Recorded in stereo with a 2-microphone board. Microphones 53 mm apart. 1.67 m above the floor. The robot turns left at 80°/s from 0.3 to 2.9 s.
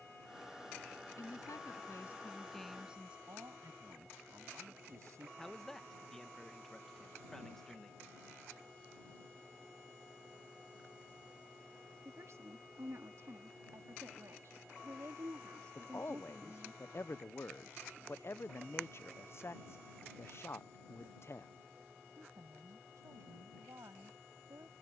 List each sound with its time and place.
1.2 s a woman speaking: 120° left; by 3.2 s 15° right
3.3 s a man speaking: 70° right (ahead or behind)
5.4 s a man speaking: 5° left (ahead or behind)
12.1 s a woman speaking: 65° right (ahead or behind)
15.8 s a man speaking: 50° left (ahead or behind)
22.1 s a woman speaking: 75° right (ahead or behind)